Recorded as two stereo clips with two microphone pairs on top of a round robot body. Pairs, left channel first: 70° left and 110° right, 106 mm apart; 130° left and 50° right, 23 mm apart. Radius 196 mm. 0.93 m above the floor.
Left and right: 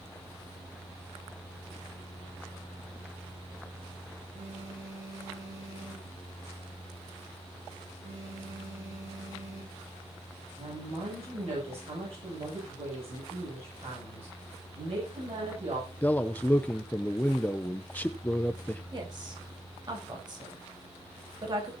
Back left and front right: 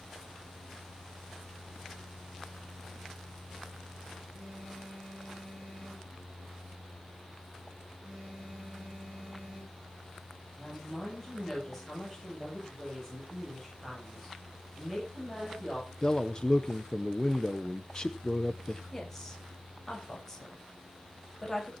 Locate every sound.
4.3 s a phone buzzing: 105° right, 7 m
10.6 s a woman speaking: 130° right, 8.5 m
16.0 s a man speaking: 145° left, 1.0 m
18.9 s a woman speaking: 155° right, 5 m